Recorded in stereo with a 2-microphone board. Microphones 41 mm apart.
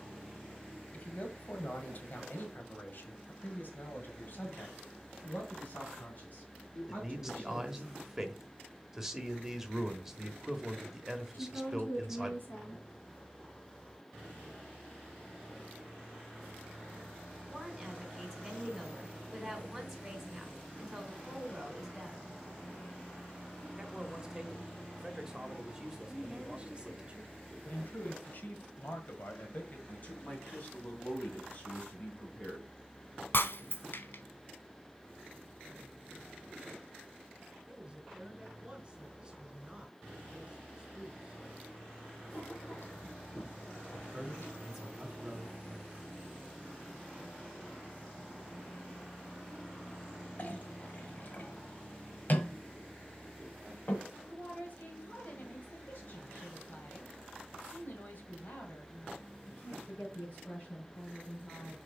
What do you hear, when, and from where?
0.9 s a man speaking: 35° left (ahead or behind), 1.8 m; by 7.9 s 40° left (ahead or behind), 3.5 m
6.9 s a man speaking: 10° right (ahead or behind), 1.2 m
11.3 s a woman speaking: 50° left (ahead or behind), 3 m
17.5 s a woman speaking: 5° right (ahead or behind), 3 m
23.8 s a man speaking: 15° right (ahead or behind), 1.2 m
26.1 s a woman speaking: 25° right (ahead or behind), 1.5 m
27.6 s a man speaking: 50° left (ahead or behind), 1.6 m
29.9 s a man speaking: 40° left (ahead or behind), 2.5 m
33.3 s breaking glass: 60° left (ahead or behind), 0.8 m
37.7 s a woman speaking: 20° right (ahead or behind), 3 m
42.3 s writing: 55° left (ahead or behind), 2 m
44.1 s a man speaking: 5° right (ahead or behind), 2.5 m
50.4 s a clink: 40° left (ahead or behind), 1.3 m
54.3 s a woman speaking: 45° left (ahead or behind), 2.0 m
59.5 s a woman speaking: 45° left (ahead or behind), 3.5 m